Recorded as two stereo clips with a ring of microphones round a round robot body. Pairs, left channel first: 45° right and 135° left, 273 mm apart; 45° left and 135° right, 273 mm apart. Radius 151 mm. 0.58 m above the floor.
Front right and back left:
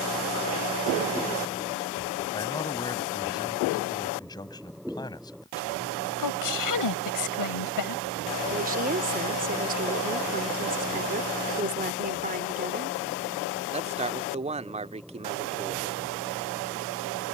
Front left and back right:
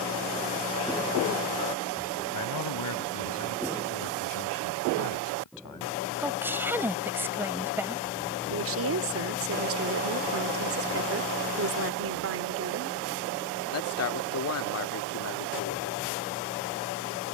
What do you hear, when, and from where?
2.3 s a man speaking: 30° left
6.2 s a woman speaking: 55° right
8.5 s a woman speaking: 170° right
13.7 s a man speaking: 70° left